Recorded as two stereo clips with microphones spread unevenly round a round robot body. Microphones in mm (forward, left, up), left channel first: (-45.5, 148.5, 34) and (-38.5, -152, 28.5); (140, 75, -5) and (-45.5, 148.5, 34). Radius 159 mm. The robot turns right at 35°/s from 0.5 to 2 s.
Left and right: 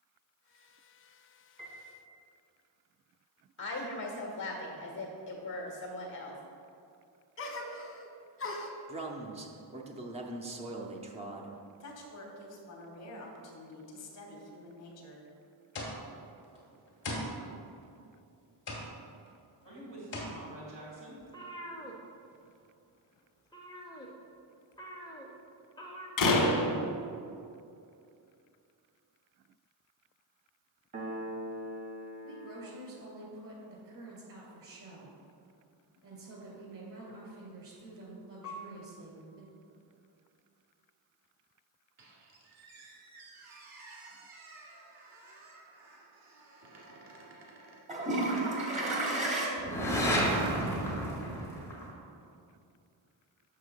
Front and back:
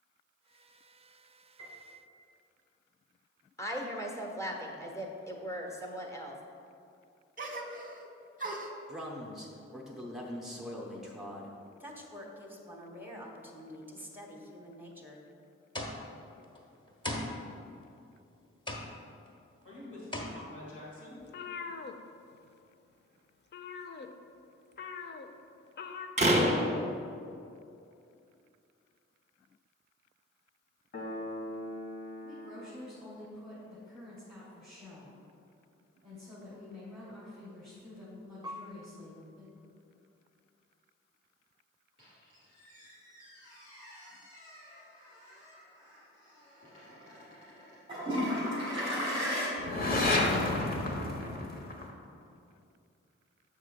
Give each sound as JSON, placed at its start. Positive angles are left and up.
{"t": 1.6, "sound": "a piano", "azimuth_deg": -155, "distance_m": 1.4}
{"t": 3.6, "sound": "a woman speaking", "azimuth_deg": 45, "distance_m": 1.3}
{"t": 7.4, "sound": "a gasp", "azimuth_deg": 115, "distance_m": 0.8}
{"t": 8.9, "sound": "a man speaking", "azimuth_deg": -85, "distance_m": 0.7}
{"t": 11.8, "sound": "a woman speaking", "azimuth_deg": 70, "distance_m": 1.3}
{"t": 15.8, "sound": "an alarm clock", "azimuth_deg": 40, "distance_m": 1.3}
{"t": 19.6, "sound": "a woman speaking", "azimuth_deg": -40, "distance_m": 2.5}
{"t": 21.2, "sound": "a cat meowing", "azimuth_deg": 15, "distance_m": 0.6}
{"t": 26.2, "sound": "a door slam", "azimuth_deg": 95, "distance_m": 0.9}
{"t": 30.9, "sound": "a piano", "azimuth_deg": -30, "distance_m": 0.7}
{"t": 32.2, "sound": "a woman speaking", "azimuth_deg": -130, "distance_m": 2.5}
{"t": 38.4, "sound": "a piano", "azimuth_deg": 80, "distance_m": 0.5}
{"t": 42.0, "sound": "a squeak", "azimuth_deg": -95, "distance_m": 1.9}
{"t": 47.9, "sound": "a toilet flushing", "azimuth_deg": -135, "distance_m": 1.4}
{"t": 49.6, "sound": "a whoosh", "azimuth_deg": 10, "distance_m": 1.2}